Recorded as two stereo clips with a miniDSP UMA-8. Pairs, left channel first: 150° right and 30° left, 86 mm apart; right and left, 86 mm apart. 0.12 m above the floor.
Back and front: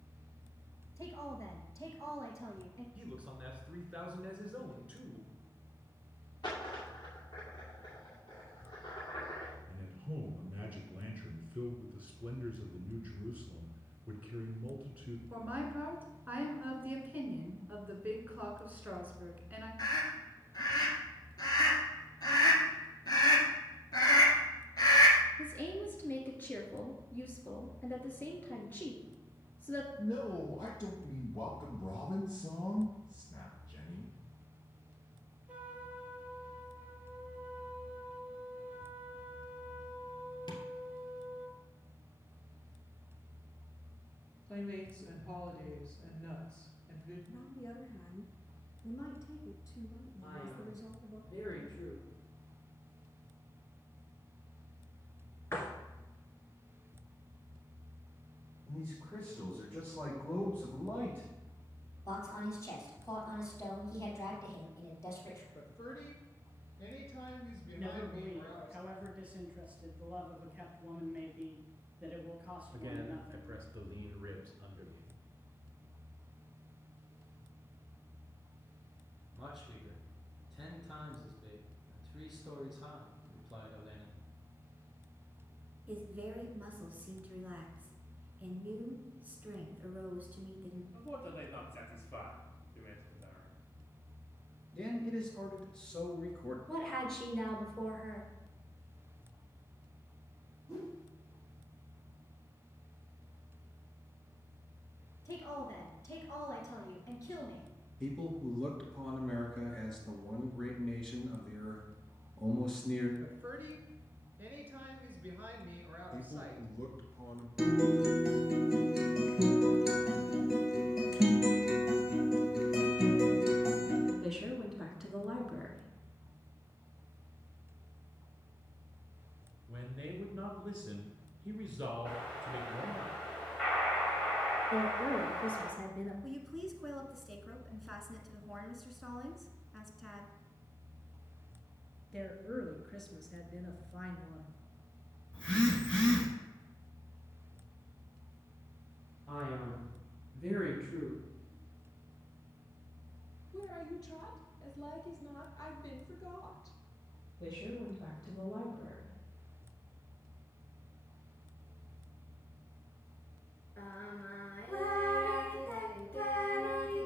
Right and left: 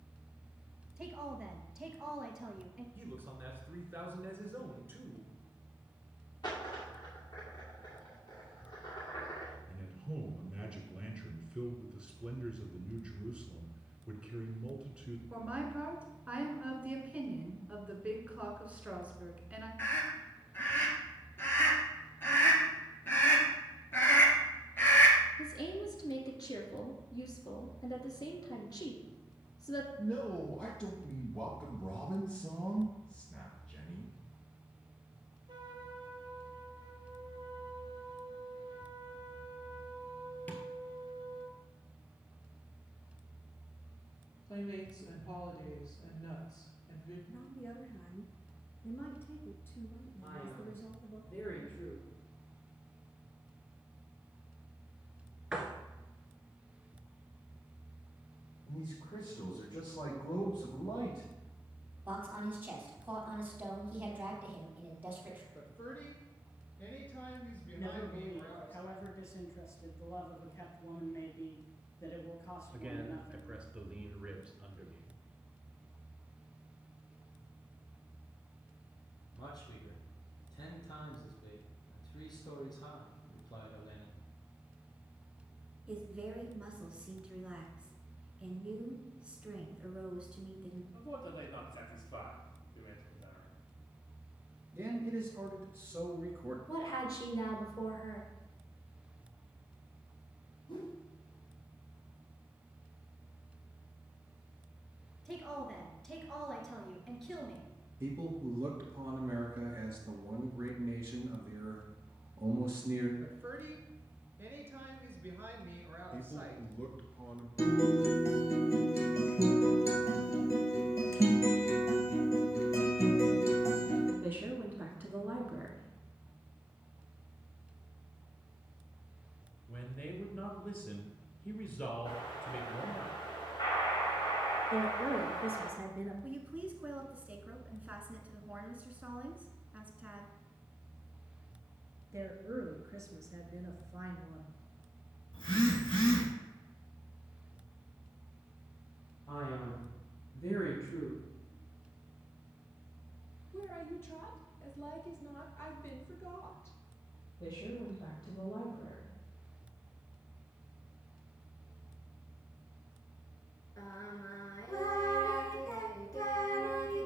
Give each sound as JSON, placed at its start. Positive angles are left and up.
{"t": 1.0, "sound": "a woman speaking", "azimuth_deg": 170, "distance_m": 1.8}
{"t": 3.0, "sound": "a man speaking", "azimuth_deg": 80, "distance_m": 1.4}
{"t": 6.4, "sound": "a dropped coin", "azimuth_deg": -120, "distance_m": 2.5}
{"t": 9.7, "sound": "a man speaking", "azimuth_deg": 35, "distance_m": 1.2}
{"t": 15.3, "sound": "a woman speaking", "azimuth_deg": 45, "distance_m": 1.3}
{"t": 19.8, "sound": "a scream", "azimuth_deg": -145, "distance_m": 2.0}
{"t": 25.4, "sound": "a woman speaking", "azimuth_deg": -90, "distance_m": 1.8}
{"t": 30.0, "sound": "a man speaking", "azimuth_deg": -170, "distance_m": 1.8}
{"t": 35.5, "sound": "a trumpet", "azimuth_deg": 100, "distance_m": 0.9}
{"t": 40.5, "sound": "tapping", "azimuth_deg": -155, "distance_m": 1.3}
{"t": 44.5, "sound": "a woman speaking", "azimuth_deg": -80, "distance_m": 2.0}
{"t": 47.3, "sound": "a woman speaking", "azimuth_deg": -140, "distance_m": 2.0}
{"t": 50.2, "sound": "a man speaking", "azimuth_deg": -145, "distance_m": 2.5}
{"t": 55.5, "sound": "a door slam", "azimuth_deg": 170, "distance_m": 1.4}
{"t": 58.7, "sound": "a man speaking", "azimuth_deg": -75, "distance_m": 3.5}
{"t": 62.0, "sound": "a woman speaking", "azimuth_deg": 155, "distance_m": 2.5}
{"t": 65.5, "sound": "a woman speaking", "azimuth_deg": -140, "distance_m": 1.6}
{"t": 67.8, "sound": "a man speaking", "azimuth_deg": -45, "distance_m": 2.0}
{"t": 72.7, "sound": "a man speaking", "azimuth_deg": 20, "distance_m": 1.1}
{"t": 79.3, "sound": "a man speaking", "azimuth_deg": -60, "distance_m": 3.5}
{"t": 85.9, "sound": "a woman speaking", "azimuth_deg": 40, "distance_m": 1.5}
{"t": 90.9, "sound": "a man speaking", "azimuth_deg": -90, "distance_m": 2.0}
{"t": 94.7, "sound": "a man speaking", "azimuth_deg": 140, "distance_m": 1.4}
{"t": 96.7, "sound": "a woman speaking", "azimuth_deg": -65, "distance_m": 2.0}
{"t": 100.7, "sound": "a whoosh", "azimuth_deg": -95, "distance_m": 3.5}
{"t": 105.2, "sound": "a woman speaking", "azimuth_deg": -175, "distance_m": 2.5}
{"t": 108.0, "sound": "a man speaking", "azimuth_deg": 135, "distance_m": 1.4}
{"t": 113.2, "sound": "a woman speaking", "azimuth_deg": 65, "distance_m": 1.3}
{"t": 116.1, "sound": "a man speaking", "azimuth_deg": -145, "distance_m": 1.3}
{"t": 117.6, "sound": "a guitar", "azimuth_deg": -50, "distance_m": 1.7}
{"t": 124.2, "sound": "a woman speaking", "azimuth_deg": 110, "distance_m": 1.2}
{"t": 129.7, "sound": "a man speaking", "azimuth_deg": -40, "distance_m": 1.4}
{"t": 132.1, "sound": "an explosion", "azimuth_deg": -70, "distance_m": 3.0}
{"t": 134.7, "sound": "a woman speaking", "azimuth_deg": 150, "distance_m": 1.6}
{"t": 136.2, "sound": "a woman speaking", "azimuth_deg": 120, "distance_m": 1.1}
{"t": 142.1, "sound": "a woman speaking", "azimuth_deg": 125, "distance_m": 1.5}
{"t": 145.3, "sound": "a phone buzzing", "azimuth_deg": -75, "distance_m": 3.5}
{"t": 149.3, "sound": "a man speaking", "azimuth_deg": -55, "distance_m": 2.0}
{"t": 153.5, "sound": "a woman speaking", "azimuth_deg": -135, "distance_m": 1.8}
{"t": 157.4, "sound": "a woman speaking", "azimuth_deg": -120, "distance_m": 3.0}
{"t": 163.8, "sound": "singing", "azimuth_deg": -100, "distance_m": 1.0}